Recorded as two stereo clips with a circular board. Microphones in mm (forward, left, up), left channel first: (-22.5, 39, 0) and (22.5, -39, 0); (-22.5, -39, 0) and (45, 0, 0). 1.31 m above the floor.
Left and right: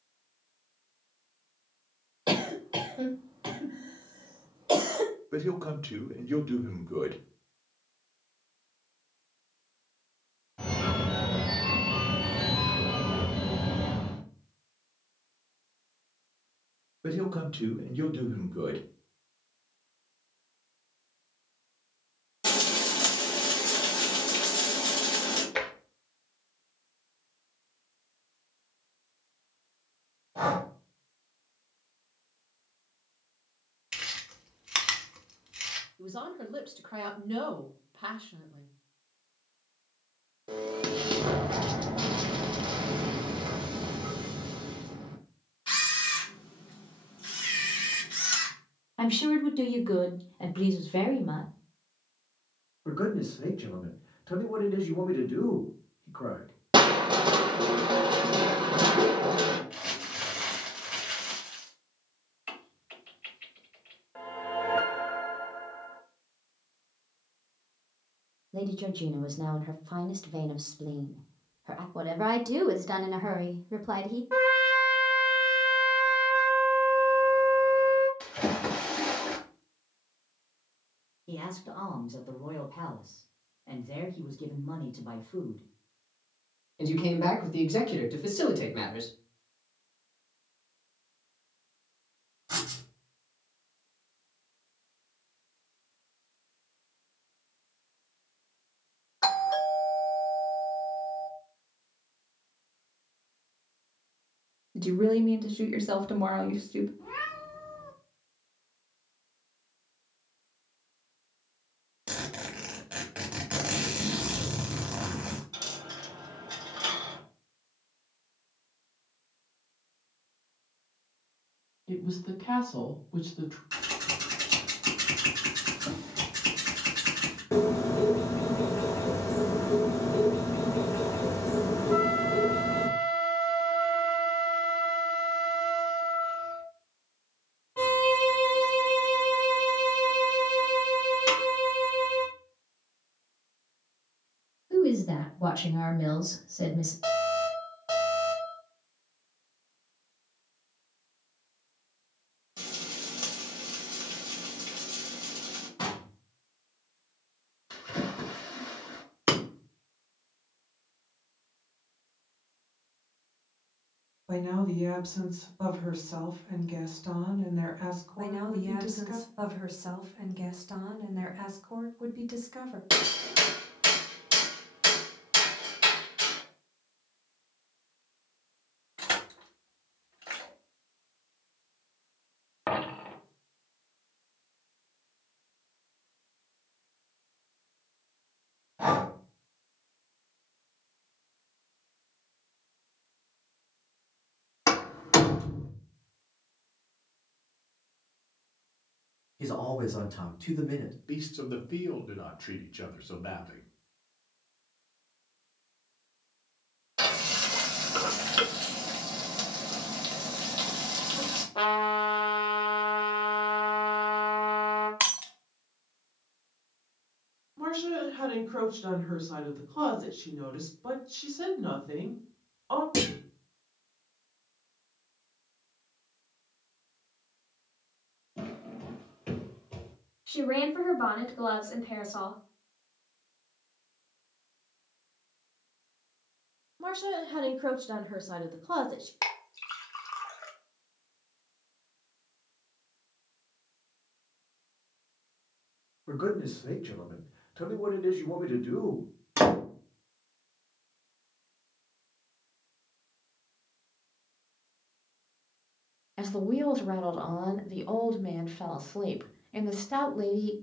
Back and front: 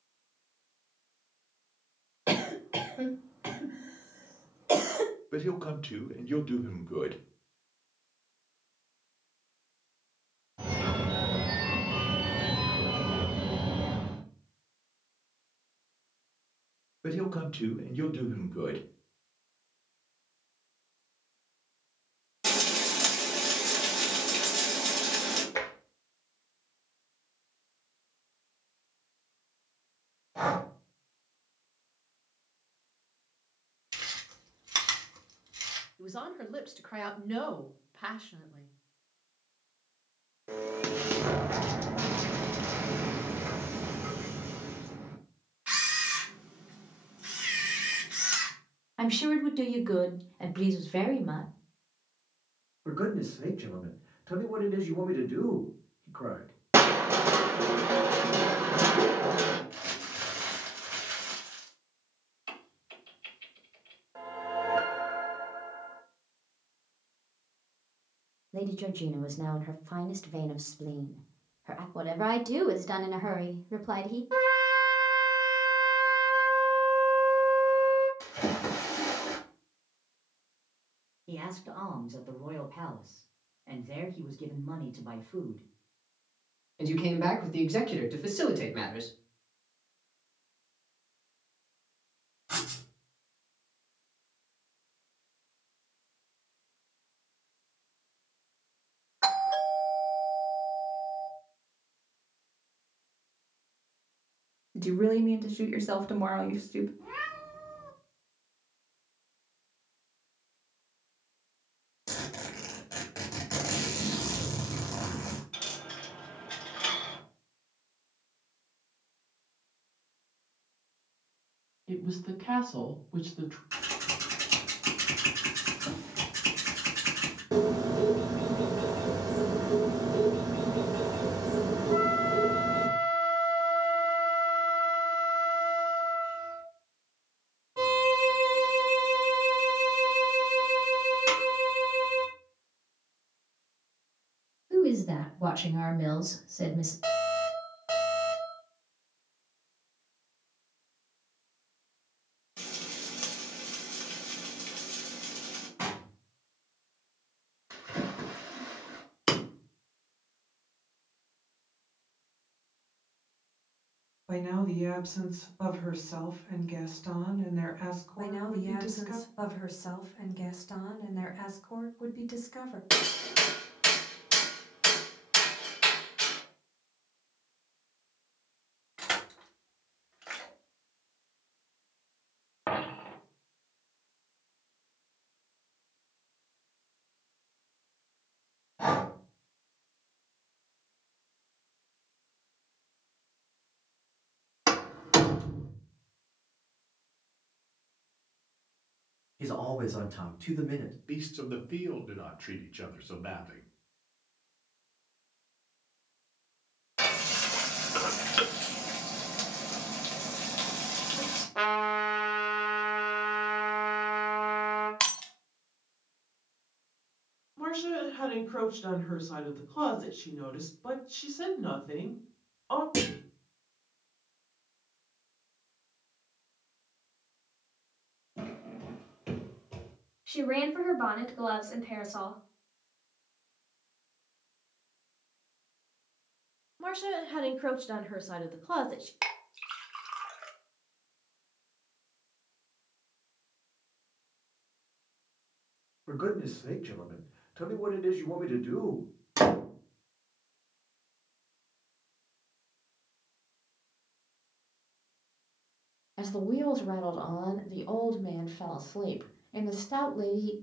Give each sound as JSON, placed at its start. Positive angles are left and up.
{"t": 2.3, "sound": "a cough", "azimuth_deg": -30, "distance_m": 1.5}
{"t": 5.3, "sound": "a man speaking", "azimuth_deg": -90, "distance_m": 0.6}
{"t": 10.6, "sound": "a phone ringing", "azimuth_deg": 40, "distance_m": 1.1}
{"t": 17.0, "sound": "a man speaking", "azimuth_deg": -75, "distance_m": 0.8}
{"t": 22.4, "sound": "frying", "azimuth_deg": 125, "distance_m": 1.4}
{"t": 25.6, "sound": "tapping", "azimuth_deg": -160, "distance_m": 0.5}
{"t": 30.4, "sound": "breathing", "azimuth_deg": -50, "distance_m": 1.5}
{"t": 33.9, "sound": "chewing", "azimuth_deg": 20, "distance_m": 0.7}
{"t": 36.0, "sound": "a woman speaking", "azimuth_deg": -50, "distance_m": 0.7}
{"t": 40.5, "sound": "an explosion", "azimuth_deg": -35, "distance_m": 0.5}
{"t": 45.7, "sound": "a camera shutter", "azimuth_deg": 100, "distance_m": 1.3}
{"t": 49.0, "sound": "a woman speaking", "azimuth_deg": 120, "distance_m": 1.2}
{"t": 52.9, "sound": "a man speaking", "azimuth_deg": 85, "distance_m": 1.4}
{"t": 56.7, "sound": "crushing", "azimuth_deg": -30, "distance_m": 0.5}
{"t": 59.7, "sound": "crumpling", "azimuth_deg": 5, "distance_m": 1.2}
{"t": 62.5, "sound": "a crack", "azimuth_deg": 10, "distance_m": 1.1}
{"t": 64.2, "sound": "a whoosh", "azimuth_deg": 55, "distance_m": 0.6}
{"t": 68.5, "sound": "a woman speaking", "azimuth_deg": -25, "distance_m": 0.6}
{"t": 72.0, "sound": "a woman speaking", "azimuth_deg": -10, "distance_m": 0.6}
{"t": 74.3, "sound": "a trumpet", "azimuth_deg": 5, "distance_m": 0.6}
{"t": 78.2, "sound": "a splash", "azimuth_deg": -170, "distance_m": 0.8}
{"t": 81.3, "sound": "a man speaking", "azimuth_deg": 100, "distance_m": 1.3}
{"t": 86.8, "sound": "a man speaking", "azimuth_deg": 110, "distance_m": 1.7}
{"t": 92.5, "sound": "writing", "azimuth_deg": -40, "distance_m": 1.8}
{"t": 99.2, "sound": "a doorbell", "azimuth_deg": 85, "distance_m": 1.1}
{"t": 104.8, "sound": "a woman speaking", "azimuth_deg": -30, "distance_m": 0.7}
{"t": 107.0, "sound": "a cat meowing", "azimuth_deg": 100, "distance_m": 2.0}
{"t": 112.1, "sound": "a zipper", "azimuth_deg": -130, "distance_m": 0.8}
{"t": 115.5, "sound": "a dropped coin", "azimuth_deg": -75, "distance_m": 0.9}
{"t": 121.9, "sound": "a woman speaking", "azimuth_deg": 100, "distance_m": 1.6}
{"t": 123.7, "sound": "scissors", "azimuth_deg": -20, "distance_m": 0.9}
{"t": 127.5, "sound": "a bird", "azimuth_deg": 65, "distance_m": 0.5}
{"t": 131.9, "sound": "a flute", "azimuth_deg": 25, "distance_m": 1.0}
{"t": 137.8, "sound": "a violin", "azimuth_deg": 55, "distance_m": 1.6}
{"t": 141.3, "sound": "a snare drum", "azimuth_deg": 70, "distance_m": 1.2}
{"t": 144.7, "sound": "a woman speaking", "azimuth_deg": 80, "distance_m": 1.8}
{"t": 147.0, "sound": "an alarm", "azimuth_deg": -30, "distance_m": 1.9}
{"t": 152.6, "sound": "frying", "azimuth_deg": -85, "distance_m": 1.1}
{"t": 155.8, "sound": "knocking", "azimuth_deg": 85, "distance_m": 1.3}
{"t": 157.7, "sound": "a splash", "azimuth_deg": 85, "distance_m": 1.6}
{"t": 159.3, "sound": "breaking glass", "azimuth_deg": -65, "distance_m": 1.0}
{"t": 164.3, "sound": "a woman speaking", "azimuth_deg": -35, "distance_m": 1.8}
{"t": 168.2, "sound": "a woman speaking", "azimuth_deg": -105, "distance_m": 0.8}
{"t": 172.9, "sound": "hammering", "azimuth_deg": -75, "distance_m": 1.3}
{"t": 179.0, "sound": "crushing", "azimuth_deg": -45, "distance_m": 1.5}
{"t": 182.7, "sound": "a dropped coin", "azimuth_deg": -175, "distance_m": 0.7}
{"t": 188.8, "sound": "breathing", "azimuth_deg": -100, "distance_m": 1.3}
{"t": 194.7, "sound": "a door slam", "azimuth_deg": 70, "distance_m": 1.5}
{"t": 199.4, "sound": "a man speaking", "azimuth_deg": 90, "distance_m": 1.9}
{"t": 201.1, "sound": "a man speaking", "azimuth_deg": 95, "distance_m": 1.0}
{"t": 207.0, "sound": "frying", "azimuth_deg": -90, "distance_m": 0.9}
{"t": 211.6, "sound": "a trumpet", "azimuth_deg": 125, "distance_m": 0.5}
{"t": 215.0, "sound": "breaking glass", "azimuth_deg": -85, "distance_m": 0.5}
{"t": 217.6, "sound": "a woman speaking", "azimuth_deg": -85, "distance_m": 1.5}
{"t": 222.9, "sound": "a clunk", "azimuth_deg": -20, "distance_m": 0.9}
{"t": 228.4, "sound": "footsteps", "azimuth_deg": 50, "distance_m": 1.4}
{"t": 230.3, "sound": "a woman speaking", "azimuth_deg": 105, "distance_m": 1.7}
{"t": 236.8, "sound": "a woman speaking", "azimuth_deg": -45, "distance_m": 0.6}
{"t": 239.2, "sound": "a clink", "azimuth_deg": 105, "distance_m": 0.5}
{"t": 246.1, "sound": "a man speaking", "azimuth_deg": 140, "distance_m": 1.3}
{"t": 249.4, "sound": "a door slam", "azimuth_deg": -5, "distance_m": 0.9}
{"t": 256.2, "sound": "a woman speaking", "azimuth_deg": -160, "distance_m": 0.6}